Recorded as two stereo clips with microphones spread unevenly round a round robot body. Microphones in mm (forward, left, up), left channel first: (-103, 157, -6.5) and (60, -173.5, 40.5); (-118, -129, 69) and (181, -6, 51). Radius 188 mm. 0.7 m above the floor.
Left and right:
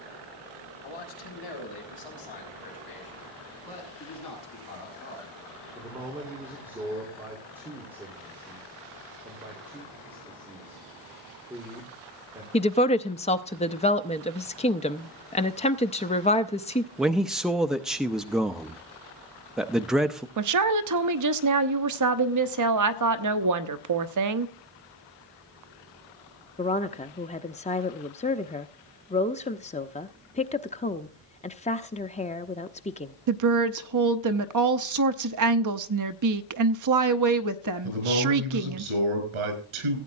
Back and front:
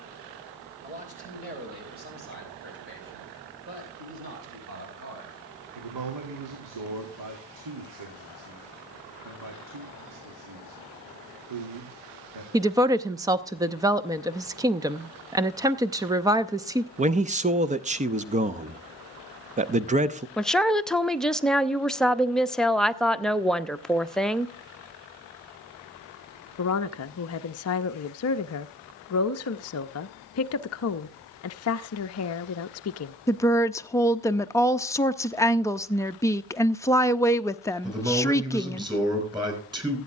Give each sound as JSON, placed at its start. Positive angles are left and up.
{"t": 0.8, "sound": "a man speaking", "azimuth_deg": 95, "distance_m": 4.0}
{"t": 5.8, "sound": "a man speaking", "azimuth_deg": 25, "distance_m": 2.5}
{"t": 12.5, "sound": "a woman speaking", "azimuth_deg": 85, "distance_m": 0.5}
{"t": 17.0, "sound": "a man speaking", "azimuth_deg": 40, "distance_m": 0.6}
{"t": 20.4, "sound": "a woman speaking", "azimuth_deg": -65, "distance_m": 0.8}
{"t": 26.6, "sound": "a woman speaking", "azimuth_deg": 175, "distance_m": 0.6}
{"t": 33.3, "sound": "a woman speaking", "azimuth_deg": -75, "distance_m": 0.6}
{"t": 37.8, "sound": "a man speaking", "azimuth_deg": -55, "distance_m": 5.5}